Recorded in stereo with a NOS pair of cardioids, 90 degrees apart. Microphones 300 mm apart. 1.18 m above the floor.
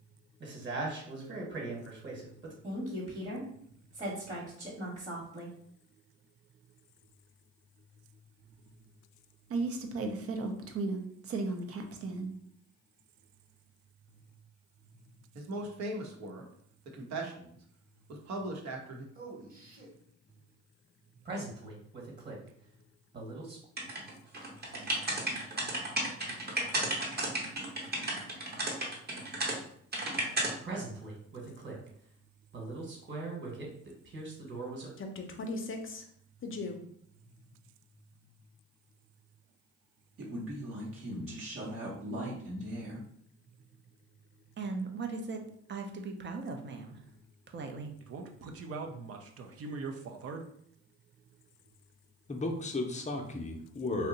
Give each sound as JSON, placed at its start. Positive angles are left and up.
{"t": 0.4, "sound": "a man speaking", "azimuth_deg": -40, "distance_m": 1.4}
{"t": 2.6, "sound": "a woman speaking", "azimuth_deg": -25, "distance_m": 1.2}
{"t": 9.5, "sound": "a woman speaking", "azimuth_deg": -50, "distance_m": 0.7}
{"t": 15.3, "sound": "a man speaking", "azimuth_deg": -65, "distance_m": 0.9}
{"t": 19.1, "sound": "a man speaking", "azimuth_deg": -30, "distance_m": 1.3}
{"t": 21.2, "sound": "a man speaking", "azimuth_deg": -35, "distance_m": 1.4}
{"t": 23.8, "sound": "writing", "azimuth_deg": -35, "distance_m": 1.0}
{"t": 30.6, "sound": "a man speaking", "azimuth_deg": -40, "distance_m": 1.4}
{"t": 35.0, "sound": "a woman speaking", "azimuth_deg": 45, "distance_m": 0.6}
{"t": 40.2, "sound": "a woman speaking", "azimuth_deg": -50, "distance_m": 1.0}
{"t": 44.6, "sound": "a woman speaking", "azimuth_deg": -40, "distance_m": 0.6}
{"t": 48.0, "sound": "a man speaking", "azimuth_deg": -55, "distance_m": 0.6}
{"t": 52.3, "sound": "a man speaking", "azimuth_deg": 25, "distance_m": 0.6}